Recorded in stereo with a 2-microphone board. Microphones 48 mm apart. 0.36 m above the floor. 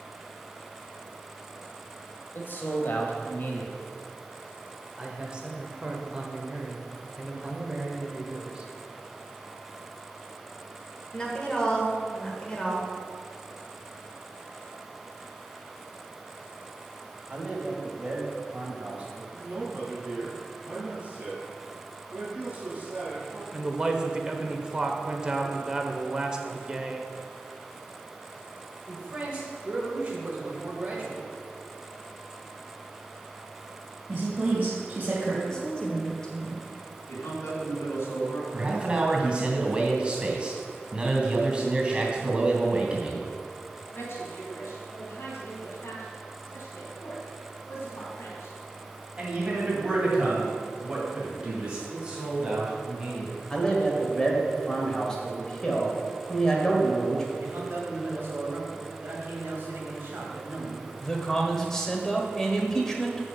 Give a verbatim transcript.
It sold out immediately. I have set apart Father Mary, and the Father Mary will be yours. Nothing at all, nothing at all. I live up a bed farmhouse. No, Brother dear, I'm not sick. But I feel so sad. And the life of the ebony clock went out in that of the last of the gang. In France, the revolution was more gradual. Missy, please, she said Kurt. For half an hour, he sent it away into space. None of the others in their shacks below him awakening. And even if it were to come, what could it do? This it sold out immediately. I lived at the red farmhouse on the hill. Only I don't know which way. The Commons sent up an impeachment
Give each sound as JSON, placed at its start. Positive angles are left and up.
{"t": 2.4, "sound": "a man speaking", "side_deg": 50, "distance_m": 1.4}
{"t": 5.0, "sound": "a man speaking", "side_deg": -25, "distance_m": 1.2}
{"t": 11.1, "sound": "a woman speaking", "side_deg": 20, "distance_m": 1.4}
{"t": 17.3, "sound": "a man speaking", "side_deg": -30, "distance_m": 1.6}
{"t": 19.3, "sound": "a man speaking", "side_deg": -35, "distance_m": 2.0}
{"t": 23.5, "sound": "a man speaking", "side_deg": -20, "distance_m": 0.8}
{"t": 28.9, "sound": "a man speaking", "side_deg": -25, "distance_m": 1.4}
{"t": 34.1, "sound": "a woman speaking", "side_deg": -35, "distance_m": 1.7}
{"t": 35.5, "sound": "a woman speaking", "side_deg": 20, "distance_m": 1.1}
{"t": 37.1, "sound": "a man speaking", "side_deg": 70, "distance_m": 2.5}
{"t": 38.5, "sound": "a man speaking", "side_deg": -25, "distance_m": 2.5}
{"t": 43.9, "sound": "a woman speaking", "side_deg": 65, "distance_m": 3.0}
{"t": 49.2, "sound": "a man speaking", "side_deg": -20, "distance_m": 2.0}
{"t": 51.9, "sound": "a man speaking", "side_deg": -20, "distance_m": 2.5}
{"t": 53.5, "sound": "a man speaking", "side_deg": 10, "distance_m": 1.6}
{"t": 57.4, "sound": "a man speaking", "side_deg": -55, "distance_m": 2.5}
{"t": 61.0, "sound": "a man speaking", "side_deg": 10, "distance_m": 1.3}